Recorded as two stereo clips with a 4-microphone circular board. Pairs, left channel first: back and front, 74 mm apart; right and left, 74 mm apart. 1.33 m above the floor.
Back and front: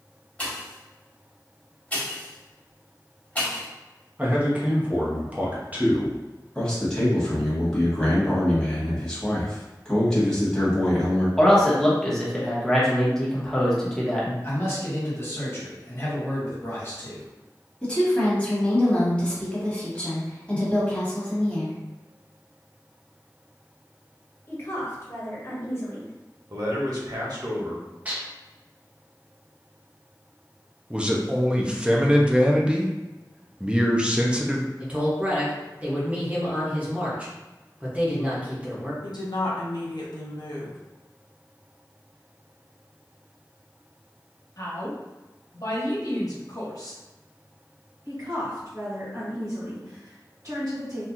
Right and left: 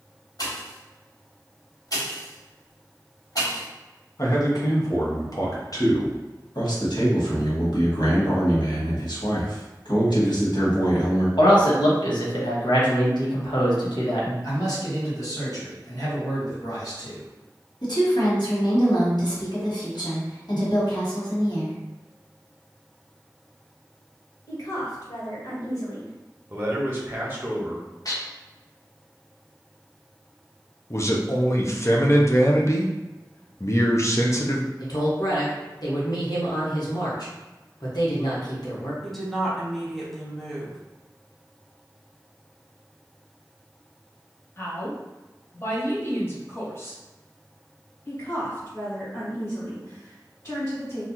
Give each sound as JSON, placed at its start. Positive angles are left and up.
{"t": 0.4, "sound": "a pop", "azimuth_deg": -110, "distance_m": 1.6}
{"t": 4.2, "sound": "a man speaking", "azimuth_deg": -65, "distance_m": 0.9}
{"t": 6.5, "sound": "a man speaking", "azimuth_deg": -100, "distance_m": 1.4}
{"t": 11.4, "sound": "a man speaking", "azimuth_deg": -95, "distance_m": 1.0}
{"t": 14.4, "sound": "a man speaking", "azimuth_deg": -125, "distance_m": 1.6}
{"t": 17.8, "sound": "a woman speaking", "azimuth_deg": -105, "distance_m": 1.5}
{"t": 24.5, "sound": "a woman speaking", "azimuth_deg": -125, "distance_m": 1.4}
{"t": 26.5, "sound": "a man speaking", "azimuth_deg": 30, "distance_m": 1.0}
{"t": 28.1, "sound": "dishes clattering", "azimuth_deg": -65, "distance_m": 0.8}
{"t": 30.9, "sound": "a man speaking", "azimuth_deg": -70, "distance_m": 0.5}
{"t": 34.8, "sound": "a man speaking", "azimuth_deg": -70, "distance_m": 1.2}
{"t": 39.0, "sound": "a woman speaking", "azimuth_deg": -175, "distance_m": 0.7}
{"t": 44.6, "sound": "a woman speaking", "azimuth_deg": -145, "distance_m": 1.2}
{"t": 48.0, "sound": "a woman speaking", "azimuth_deg": -45, "distance_m": 1.7}